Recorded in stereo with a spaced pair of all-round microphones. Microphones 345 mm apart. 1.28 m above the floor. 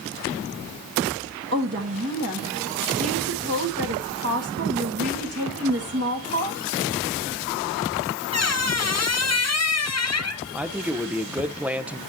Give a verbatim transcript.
Oh, Diana, do you suppose that it's possible you're really taking the smallpox? I think it would be a good plan to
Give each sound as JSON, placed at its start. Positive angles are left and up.
{"t": 1.5, "sound": "a woman speaking", "side_deg": -45, "distance_m": 1.5}
{"t": 8.3, "sound": "a squeak", "side_deg": 50, "distance_m": 0.6}
{"t": 10.5, "sound": "a man speaking", "side_deg": -5, "distance_m": 0.6}